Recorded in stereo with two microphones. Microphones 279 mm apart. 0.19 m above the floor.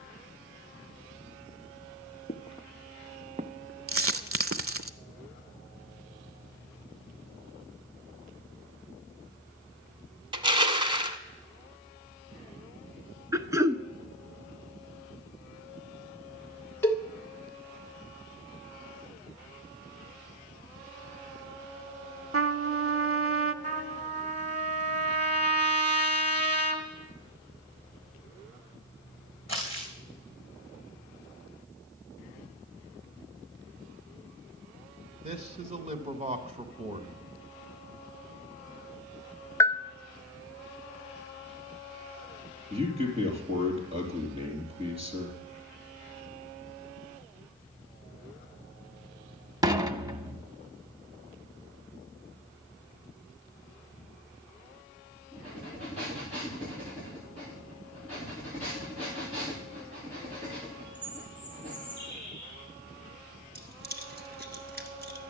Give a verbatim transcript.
This is a LibriVox report. Could you give me a horrid, ugly name, please, sir?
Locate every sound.
2.3 s footsteps: 25° left (ahead or behind), 0.9 m; by 4.9 s 70° right (ahead or behind), 1.2 m
3.9 s a dropped coin: 50° right (ahead or behind), 0.6 m
10.3 s crushing: 15° right (ahead or behind), 0.7 m
13.3 s throat clearing: 10° right (ahead or behind), 0.7 m
16.8 s a cowbell: 10° left (ahead or behind), 1.2 m
22.3 s a trumpet: 55° right (ahead or behind), 0.5 m
23.6 s a trumpet: 25° left (ahead or behind), 1.6 m
29.5 s crumpling: 20° left (ahead or behind), 3.5 m
35.2 s a man speaking: 20° right (ahead or behind), 1.0 m
39.6 s a bell: 10° left (ahead or behind), 0.7 m
42.7 s a man speaking: 20° right (ahead or behind), 3 m
49.6 s dishes clattering: 15° right (ahead or behind), 0.7 m
55.3 s breathing: 20° right (ahead or behind), 9 m
60.8 s a bird: 40° right (ahead or behind), 4 m
63.5 s keys jangling: 35° right (ahead or behind), 1.5 m